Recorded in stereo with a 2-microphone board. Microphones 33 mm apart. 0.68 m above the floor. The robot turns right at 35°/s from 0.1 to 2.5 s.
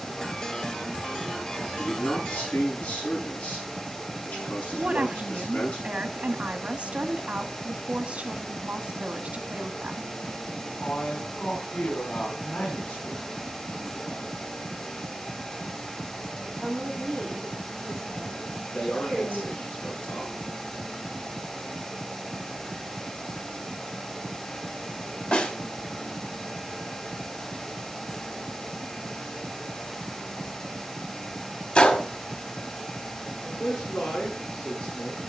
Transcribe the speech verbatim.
It is not speed service which constitutes One afternoon, dispensable. Eric and Ira started out to the Forest Children's Lost Village to play with them. I've got here a manuscript. I'm going to read. They are dancing, spoke Tom. This life, said Smith,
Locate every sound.
1.8 s a man speaking: 65° left (ahead or behind), 9 m; by 5.8 s 85° left, 9 m
4.8 s a woman speaking: 40° right (ahead or behind), 1.3 m
10.8 s a man speaking: 75° left (ahead or behind), 4.5 m
16.6 s a woman speaking: 30° left (ahead or behind), 4.5 m
18.6 s a man speaking: 55° left (ahead or behind), 7 m
25.3 s a snare drum: 45° left (ahead or behind), 1.8 m
31.8 s a gunshot: 40° left (ahead or behind), 1.8 m
33.4 s a man speaking: 85° left, 7.5 m